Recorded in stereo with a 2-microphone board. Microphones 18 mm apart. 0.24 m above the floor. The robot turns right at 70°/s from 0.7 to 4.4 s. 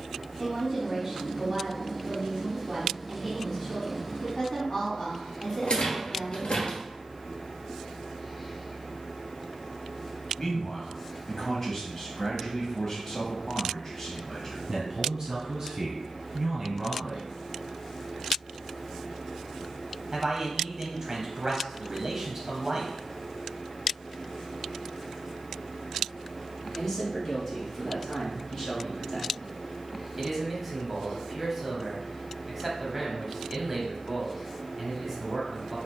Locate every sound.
0.4 s a woman speaking: 170° right, 1.6 m; by 6.6 s 90° left, 1.6 m
5.6 s a rattle: 70° left (ahead or behind), 1.0 m
10.4 s a man speaking: 30° left (ahead or behind), 1.0 m
14.7 s a man speaking: 25° right (ahead or behind), 1.3 m
20.1 s a man speaking: 30° right (ahead or behind), 1.0 m
26.8 s a man speaking: 25° left (ahead or behind), 1.4 m
30.2 s a man speaking: 10° right (ahead or behind), 1.0 m